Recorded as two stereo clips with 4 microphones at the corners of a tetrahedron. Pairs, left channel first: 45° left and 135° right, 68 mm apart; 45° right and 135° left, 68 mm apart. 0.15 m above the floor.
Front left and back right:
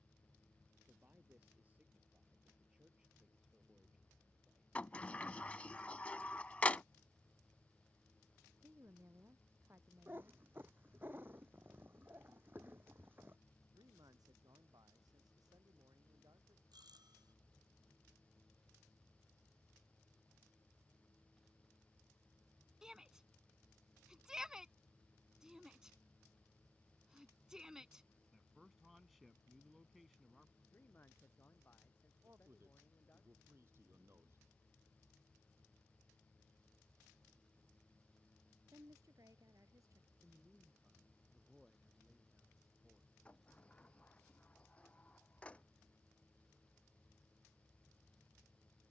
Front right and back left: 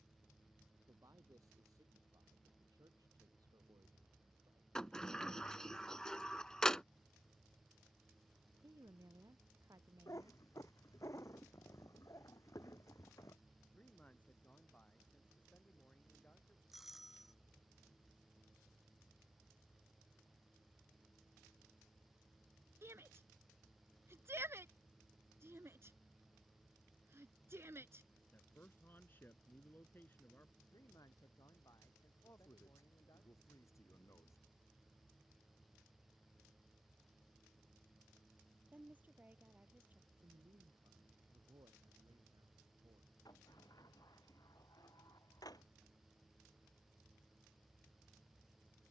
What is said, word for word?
So by this is signified that the Church takes her origin from Christ. Hey, you, Amelia, cried the mayor. Three months had gone by since the Sunday morning when Doctor Damn it! Damn it! Damn it! Damn it! That first Han ship knew the location of our... Three months had gone by since the Sunday morning when Doctor... It will freeze to your nose. Then Mister Gray got out his check. In the meantime, the boy had laid down his board.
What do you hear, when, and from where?
0.9 s a man speaking: 165° left; by 4.7 s 135° left
4.8 s a sliding door: 15° left
8.6 s a woman speaking: 170° left
10.1 s a cat meowing: 75° right
13.7 s a man speaking: 110° right
16.7 s a doorbell: 135° right
22.8 s a shout: 150° left
28.3 s a man speaking: 50° right
30.7 s a man speaking: 15° right
32.2 s a man speaking: 85° right
38.7 s a woman speaking: 160° right
40.2 s a man speaking: 140° left
43.2 s a sliding door: 25° right